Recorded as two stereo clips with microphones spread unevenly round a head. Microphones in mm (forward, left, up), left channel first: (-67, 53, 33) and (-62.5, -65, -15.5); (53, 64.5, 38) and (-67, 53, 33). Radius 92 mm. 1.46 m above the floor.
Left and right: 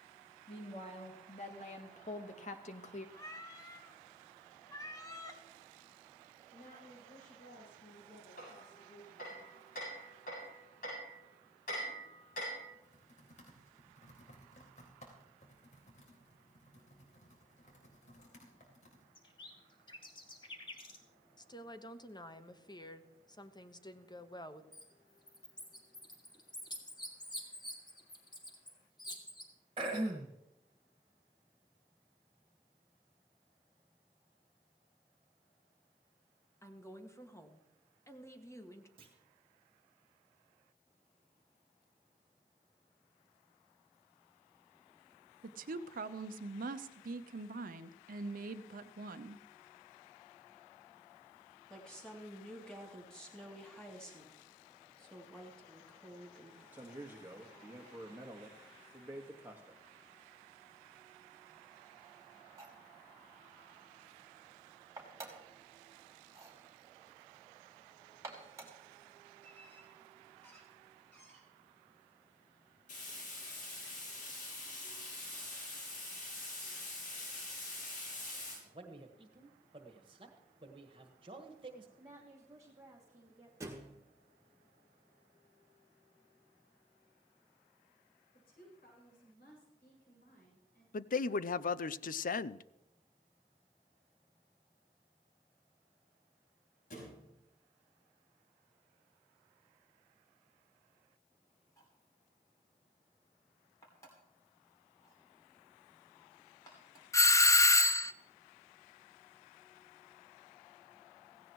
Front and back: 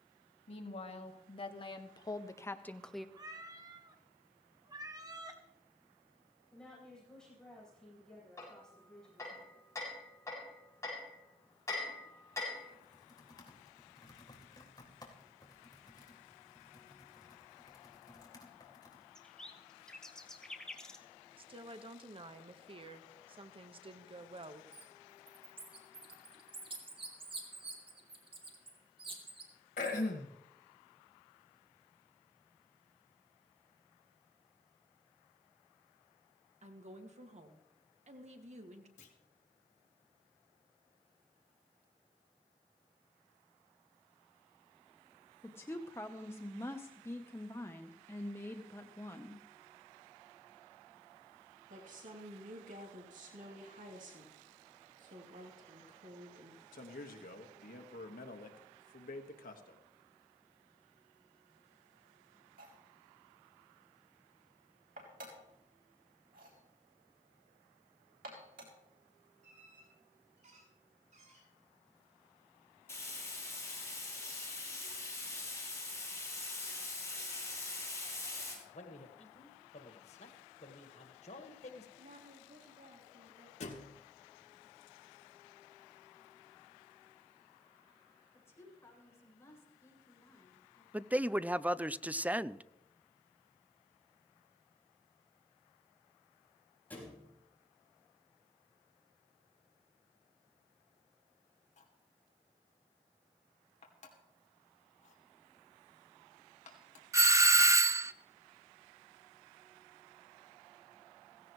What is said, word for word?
Meanwhile, Ned Land pulled the captain clear. And that means Bushy Bells came together across the bridge. Still, I don't deny I'm afeard some things didn't go well with it. I'm going from home and leave you in... The two problems must be combined and made but one. Like some new-gathered snowy hyacinth, so white and cold and... Some years ago, the Emperor Menelik forbade the custom. When we have eaten, when we have slept, when we have jolly things... Now there's bushy grass in the river. The two problems must be combined. But they would have others to send.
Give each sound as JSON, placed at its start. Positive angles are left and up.
{"t": 0.5, "sound": "a woman speaking", "azimuth_deg": 40, "distance_m": 2.5}
{"t": 3.2, "sound": "a cat meowing", "azimuth_deg": 130, "distance_m": 1.8}
{"t": 6.5, "sound": "a woman speaking", "azimuth_deg": 90, "distance_m": 10.0}
{"t": 8.4, "sound": "hammering", "azimuth_deg": 70, "distance_m": 7.5}
{"t": 12.7, "sound": "typing on a keyboard", "azimuth_deg": 60, "distance_m": 3.0}
{"t": 19.1, "sound": "a bird", "azimuth_deg": 90, "distance_m": 1.9}
{"t": 21.4, "sound": "a woman speaking", "azimuth_deg": 140, "distance_m": 1.3}
{"t": 24.7, "sound": "a bird", "azimuth_deg": 140, "distance_m": 3.0}
{"t": 29.8, "sound": "throat clearing", "azimuth_deg": -25, "distance_m": 1.9}
{"t": 36.6, "sound": "a woman speaking", "azimuth_deg": 160, "distance_m": 2.0}
{"t": 39.0, "sound": "a clunk", "azimuth_deg": -15, "distance_m": 1.8}
{"t": 45.4, "sound": "a woman speaking", "azimuth_deg": -70, "distance_m": 0.9}
{"t": 51.7, "sound": "a woman speaking", "azimuth_deg": 175, "distance_m": 3.0}
{"t": 56.7, "sound": "a man speaking", "azimuth_deg": -5, "distance_m": 1.6}
{"t": 62.6, "sound": "cutlery clinking", "azimuth_deg": -155, "distance_m": 5.0}
{"t": 69.4, "sound": "a squeak", "azimuth_deg": 170, "distance_m": 8.0}
{"t": 72.9, "sound": "frying", "azimuth_deg": 75, "distance_m": 10.0}
{"t": 78.7, "sound": "a man speaking", "azimuth_deg": -35, "distance_m": 1.6}
{"t": 82.0, "sound": "a woman speaking", "azimuth_deg": -150, "distance_m": 3.0}
{"t": 83.6, "sound": "a thud", "azimuth_deg": 0, "distance_m": 1.4}
{"t": 88.3, "sound": "a woman speaking", "azimuth_deg": 75, "distance_m": 7.5}
{"t": 90.9, "sound": "a man speaking", "azimuth_deg": 110, "distance_m": 0.5}
{"t": 96.9, "sound": "a thud", "azimuth_deg": 80, "distance_m": 5.5}
{"t": 101.8, "sound": "cutlery clinking", "azimuth_deg": 25, "distance_m": 2.5}
{"t": 107.1, "sound": "a doorbell", "azimuth_deg": 175, "distance_m": 0.6}